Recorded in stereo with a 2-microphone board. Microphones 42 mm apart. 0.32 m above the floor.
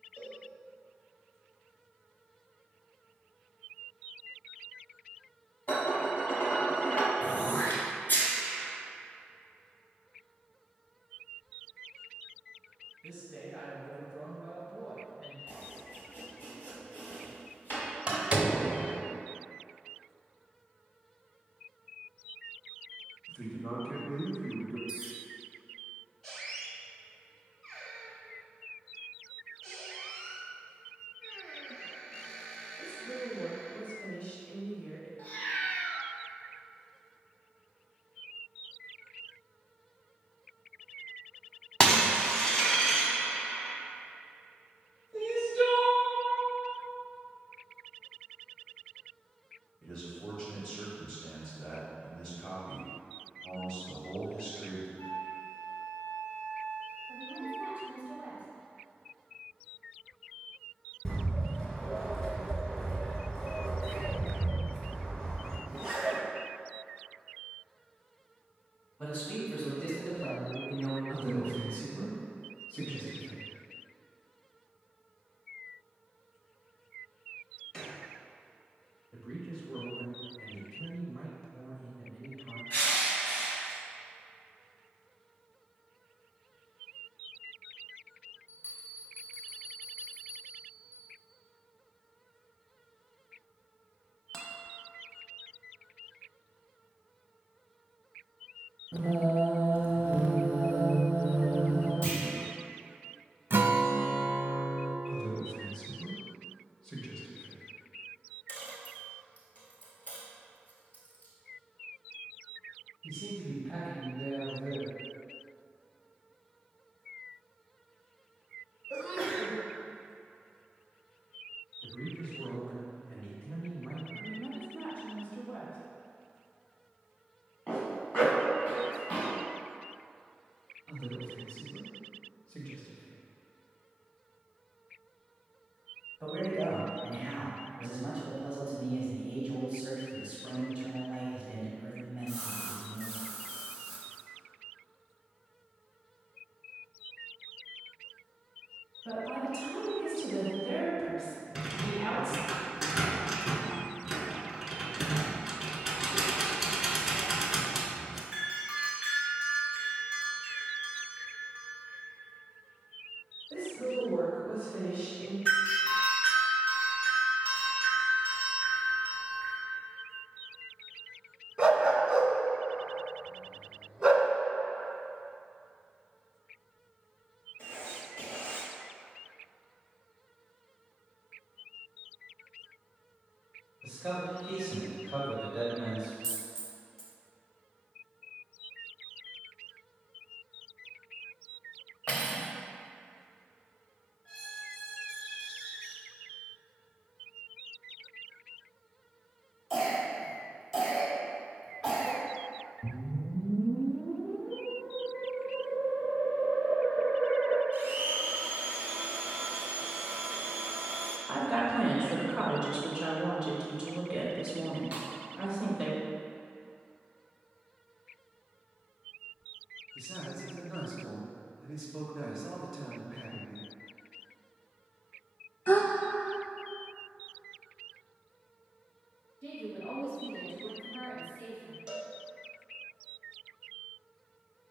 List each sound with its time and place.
0.2 s a cowbell: 35° left (ahead or behind), 1.3 m
5.7 s dishes clattering: 50° left (ahead or behind), 1.7 m
7.2 s throat clearing: 60° left (ahead or behind), 1.2 m
13.0 s a man speaking: centre (ahead or behind), 1.5 m
15.5 s chopping: 55° left (ahead or behind), 1.5 m
18.1 s a door slam: 30° right (ahead or behind), 1.1 m
23.3 s a man speaking: 20° left (ahead or behind), 0.9 m
24.9 s a bird: 20° right (ahead or behind), 0.8 m
26.2 s a squeak: 10° left (ahead or behind), 0.9 m
32.8 s a woman speaking: 30° left (ahead or behind), 1.0 m
35.2 s a cat meowing: 50° left (ahead or behind), 0.8 m
41.8 s breaking glass: 20° left (ahead or behind), 1.0 m
45.1 s crying: 5° left (ahead or behind), 2.0 m
49.8 s a man speaking: 20° left (ahead or behind), 1.6 m
55.0 s a flute: 60° left (ahead or behind), 1.2 m
57.1 s a woman speaking: 40° right (ahead or behind), 1.1 m
61.0 s a bird: 15° left (ahead or behind), 1.4 m
65.7 s a zipper: 15° right (ahead or behind), 1.7 m
69.0 s a man speaking: 30° left (ahead or behind), 1.8 m
71.1 s a man speaking: 40° left (ahead or behind), 1.6 m
77.7 s a gunshot: 15° left (ahead or behind), 0.8 m
79.1 s a man speaking: 10° left (ahead or behind), 1.1 m
82.7 s crushing: 45° left (ahead or behind), 1.9 m
88.5 s a bell: 55° left (ahead or behind), 1.7 m
94.3 s a guitar: 10° left (ahead or behind), 0.6 m
98.9 s singing: 45° right (ahead or behind), 0.8 m
102.0 s a clunk: 35° left (ahead or behind), 1.5 m
103.5 s a guitar: 70° right (ahead or behind), 0.5 m
105.1 s a man speaking: 10° left (ahead or behind), 0.9 m
108.5 s a dropped coin: 45° left (ahead or behind), 1.0 m
113.0 s a man speaking: 15° left (ahead or behind), 1.6 m
118.9 s a sneeze: 5° left (ahead or behind), 1.2 m
121.8 s a man speaking: 30° left (ahead or behind), 1.1 m
124.1 s a woman speaking: 35° left (ahead or behind), 1.0 m
127.7 s a zipper: 40° left (ahead or behind), 1.9 m
130.9 s a man speaking: 25° left (ahead or behind), 1.1 m
136.2 s a man speaking: 30° right (ahead or behind), 1.3 m
142.3 s a splash: centre (ahead or behind), 1.5 m
149.1 s a woman speaking: 10° left (ahead or behind), 1.9 m
151.6 s a rattle: 5° right (ahead or behind), 0.6 m
158.3 s a doorbell: 25° right (ahead or behind), 1.5 m
163.5 s a woman speaking: 40° left (ahead or behind), 1.6 m
165.4 s a doorbell: 15° left (ahead or behind), 1.7 m
171.6 s a dog barking: 20° right (ahead or behind), 0.7 m
177.6 s writing: 40° left (ahead or behind), 1.2 m
183.8 s a man speaking: 15° right (ahead or behind), 1.2 m
186.2 s a dropped coin: 15° left (ahead or behind), 1.3 m
192.1 s cutlery clinking: 25° left (ahead or behind), 0.7 m
194.2 s a squeak: 25° left (ahead or behind), 1.0 m
199.7 s a cough: 5° left (ahead or behind), 1.6 m
202.8 s a whoosh: 75° left (ahead or behind), 0.7 m
207.7 s a blender: 55° right (ahead or behind), 0.7 m
211.3 s a woman speaking: 20° right (ahead or behind), 0.9 m
214.9 s a snare drum: 35° right (ahead or behind), 0.8 m
219.9 s a man speaking: 5° right (ahead or behind), 1.1 m
225.7 s a gasp: 45° left (ahead or behind), 0.5 m
229.4 s a woman speaking: 40° left (ahead or behind), 1.6 m
231.9 s a cowbell: 25° right (ahead or behind), 0.5 m